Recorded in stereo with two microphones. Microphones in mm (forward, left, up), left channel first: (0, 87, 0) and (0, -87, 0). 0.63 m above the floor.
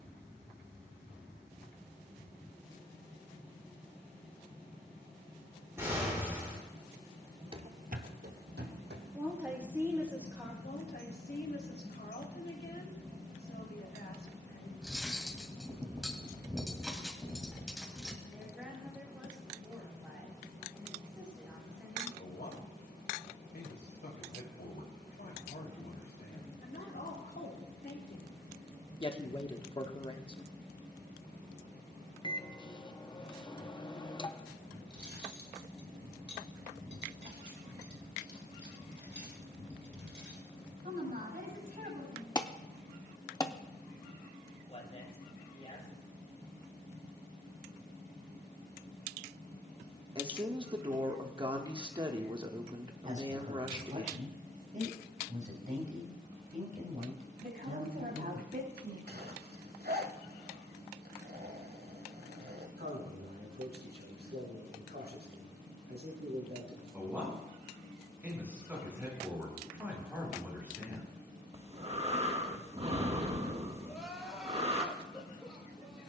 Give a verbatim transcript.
Well, I see Missus Carport. I see Missus Carlton again. Sylvia asked. Their grandmother was horrified and insisted on sending. Oh, wow. He was stuck his head forward, trying hard to understand. I'm not all cold, thank you. Yet he waited for her answer. Oh, Mama, that is a terrible thing. Was it? Yes. As soon as the door of Gandhi's study was opened, a man rushed in. It was a dainty, pink and white. The colors are about fifteen. Carlton and I approached each other slowly and cautiously, as if we were about to. Oh, wow. Amos stuck his head forward, trying hard to understand.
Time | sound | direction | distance
5.8 | an explosion | 15° right (ahead or behind) | 7 m
7.5 | running footsteps | 30° right (ahead or behind) | 0.7 m
9.1 | a woman speaking | 15° right (ahead or behind) | 4 m
10.6 | a woman speaking | 70° left (ahead or behind) | 2.5 m
14.8 | cutlery clinking | 5° right (ahead or behind) | 2 m
18.2 | a woman speaking | 5° right (ahead or behind) | 4.5 m
22.2 | a man speaking | 70° left (ahead or behind) | 2.5 m
26.6 | a woman speaking | 70° left (ahead or behind) | 2.5 m
29.0 | a man speaking | 30° left (ahead or behind) | 1.0 m
32.2 | a microwave | 25° left (ahead or behind) | 0.6 m
34.9 | cutlery clinking | 80° right | 2 m
40.8 | a woman speaking | 60° right (ahead or behind) | 7.5 m
42.4 | an alarm | 25° left (ahead or behind) | 0.6 m
44.7 | a man speaking | 35° left (ahead or behind) | 3.5 m
50.1 | a woman speaking | 25° right (ahead or behind) | 1.2 m
53.0 | a man speaking | 50° right (ahead or behind) | 4 m
57.4 | a woman speaking | 60° right (ahead or behind) | 5 m
59.1 | a zipper | 65° right (ahead or behind) | 1.3 m
62.8 | a man speaking | 75° right (ahead or behind) | 6.5 m
66.9 | a man speaking | 10° right (ahead or behind) | 6 m
71.5 | breathing | 35° right (ahead or behind) | 1.1 m
73.8 | crying | 5° right (ahead or behind) | 3 m